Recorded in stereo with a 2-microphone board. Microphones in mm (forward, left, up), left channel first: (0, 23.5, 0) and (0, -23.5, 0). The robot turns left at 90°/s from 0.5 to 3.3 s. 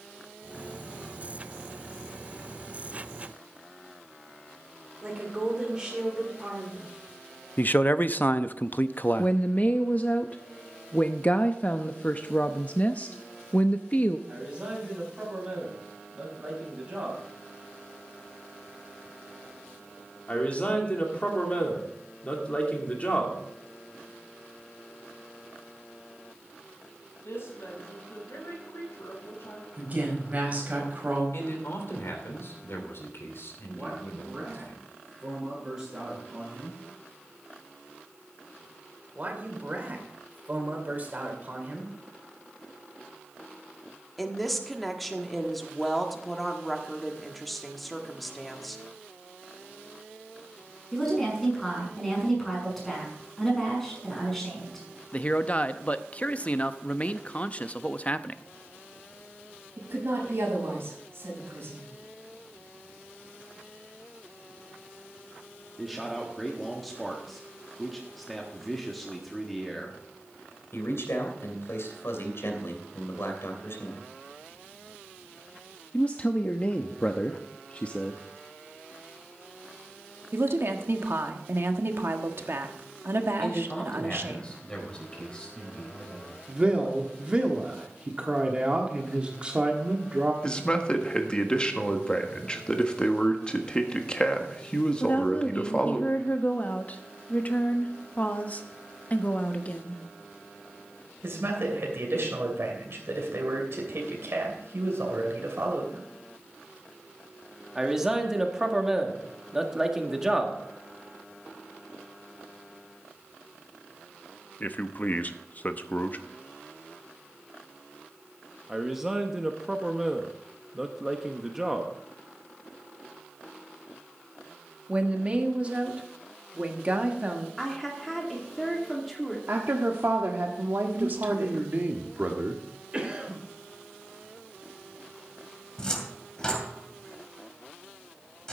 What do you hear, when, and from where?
5.0 s a woman speaking: 15° right (ahead or behind), 2 m
7.6 s a man speaking: 45° left (ahead or behind), 0.5 m
9.2 s a woman speaking: 35° left (ahead or behind), 0.5 m
14.3 s a man speaking: 20° right (ahead or behind), 6.5 m
20.3 s a man speaking: 35° left (ahead or behind), 2.5 m
27.2 s a woman speaking: 65° left (ahead or behind), 5 m
29.8 s a woman speaking: 35° right (ahead or behind), 5 m
31.3 s a man speaking: 65° left (ahead or behind), 3 m
33.7 s a man speaking: 10° right (ahead or behind), 7.5 m
39.1 s a man speaking: 40° right (ahead or behind), 3 m
44.2 s a woman speaking: centre (ahead or behind), 1.5 m
50.9 s a woman speaking: 10° left (ahead or behind), 6 m
55.1 s a man speaking: 30° left (ahead or behind), 0.6 m
59.8 s a woman speaking: 55° right (ahead or behind), 6.5 m
65.8 s a man speaking: centre (ahead or behind), 1.6 m
70.7 s a man speaking: 65° left (ahead or behind), 2.5 m
75.9 s a man speaking: 35° left (ahead or behind), 0.7 m
80.3 s a woman speaking: 60° right (ahead or behind), 1.3 m
83.4 s a man speaking: 20° left (ahead or behind), 4 m
86.5 s a man speaking: 25° right (ahead or behind), 1.3 m
90.4 s a man speaking: 25° left (ahead or behind), 1.3 m
95.0 s a woman speaking: 40° left (ahead or behind), 1.2 m
101.2 s a man speaking: 65° right (ahead or behind), 3 m
107.8 s a man speaking: 10° right (ahead or behind), 1.7 m
114.6 s a man speaking: 40° left (ahead or behind), 0.8 m
118.7 s a man speaking: 10° right (ahead or behind), 1.0 m
124.9 s a woman speaking: 30° right (ahead or behind), 1.6 m
127.6 s a woman speaking: 5° left (ahead or behind), 2 m
129.5 s a woman speaking: 60° right (ahead or behind), 1.3 m
130.9 s a man speaking: 45° right (ahead or behind), 1.3 m
132.9 s a cough: 25° right (ahead or behind), 3.5 m
135.8 s a cupboard door: 15° left (ahead or behind), 2.5 m